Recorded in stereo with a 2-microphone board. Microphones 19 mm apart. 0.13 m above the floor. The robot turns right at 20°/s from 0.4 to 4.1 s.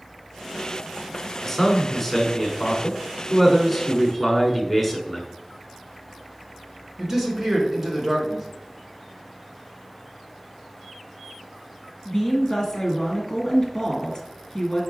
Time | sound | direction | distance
1.4 | a man speaking | 15° left (ahead or behind) | 1.1 m
7.0 | a man speaking | 20° right (ahead or behind) | 1.6 m
12.1 | a woman speaking | 35° left (ahead or behind) | 2 m